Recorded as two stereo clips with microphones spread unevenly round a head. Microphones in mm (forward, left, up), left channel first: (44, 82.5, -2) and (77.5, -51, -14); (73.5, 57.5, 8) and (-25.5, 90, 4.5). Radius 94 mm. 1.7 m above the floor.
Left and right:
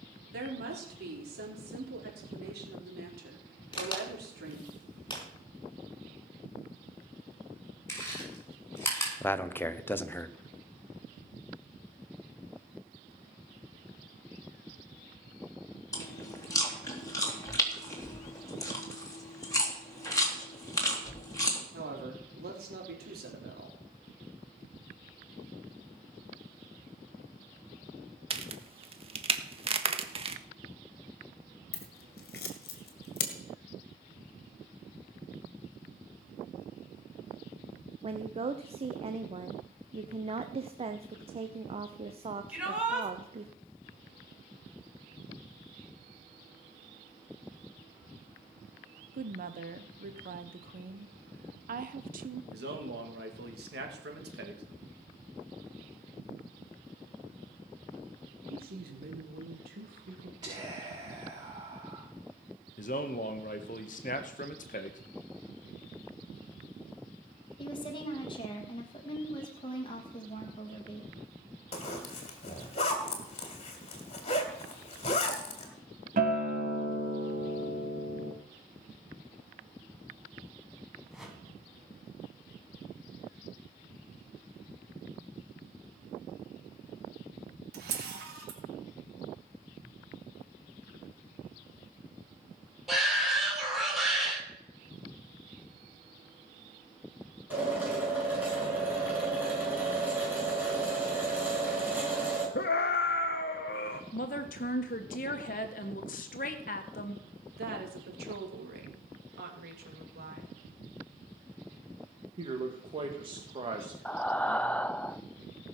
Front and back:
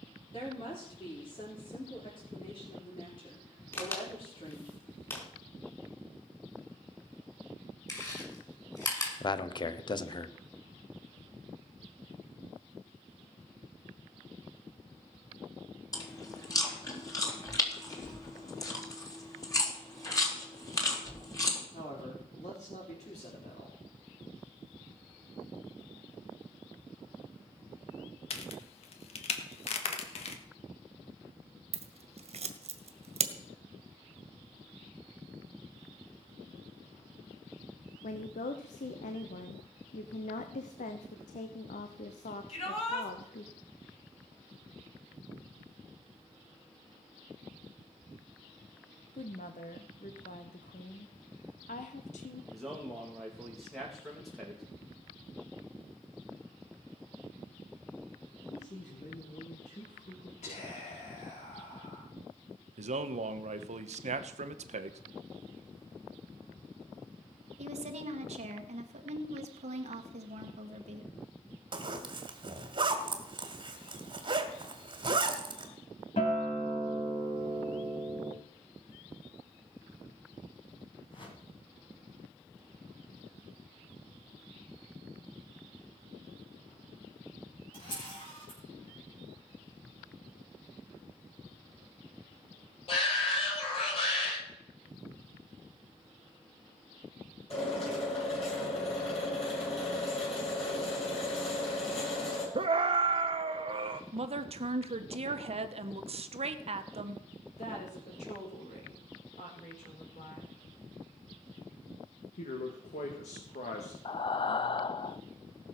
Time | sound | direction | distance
0.3 | a woman speaking | 85° right | 4 m
3.7 | a crack | 45° left | 4.5 m
7.9 | chewing | 35° left | 6.5 m
9.2 | a man speaking | 30° left | 1.0 m
15.9 | chewing | 40° left | 3.5 m
21.7 | a man speaking | 75° right | 4 m
28.3 | a crack | 30° right | 1.4 m
31.7 | scissors | 145° left | 1.7 m
38.0 | a woman speaking | 30° right | 0.9 m
42.5 | a shout | 5° left | 6.5 m
49.1 | a woman speaking | 55° right | 1.2 m
52.5 | a man speaking | 110° right | 2.5 m
58.5 | a man speaking | 65° right | 1.7 m
60.4 | whispering | 15° right | 4.5 m
62.8 | a man speaking | 155° left | 1.0 m
67.6 | a woman speaking | 165° left | 1.5 m
71.7 | a zipper | 135° left | 2 m
76.2 | a guitar | 65° right | 3 m
81.1 | a whoosh | 15° left | 3.5 m
87.7 | a camera shutter | 85° right | 3.5 m
92.9 | a shout | 10° left | 5.5 m
97.5 | a drill | 5° left | 9.5 m
102.5 | a scream | 130° left | 0.9 m
104.1 | a woman speaking | 140° left | 1.2 m
107.5 | a woman speaking | 75° right | 3 m
112.4 | a man speaking | 25° right | 2.0 m
114.0 | breathing | 25° left | 0.6 m